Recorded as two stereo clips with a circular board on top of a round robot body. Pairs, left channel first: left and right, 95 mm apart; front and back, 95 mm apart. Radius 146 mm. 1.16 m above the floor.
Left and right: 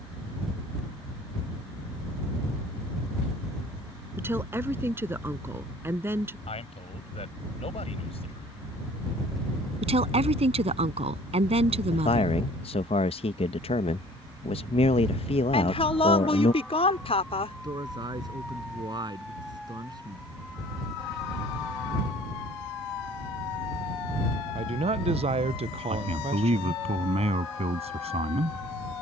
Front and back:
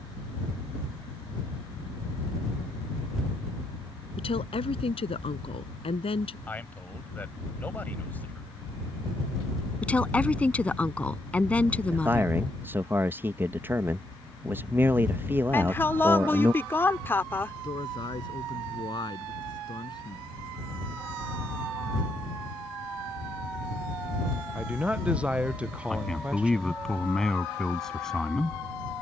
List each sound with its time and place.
4.1 s a woman speaking: 20° right
6.5 s a man speaking: 75° left
9.8 s a woman speaking: 75° right
11.9 s a man speaking: 110° left
15.5 s a woman speaking: 70° left
17.6 s a man speaking: 45° right
24.6 s a man speaking: 100° right
25.9 s a man speaking: 85° right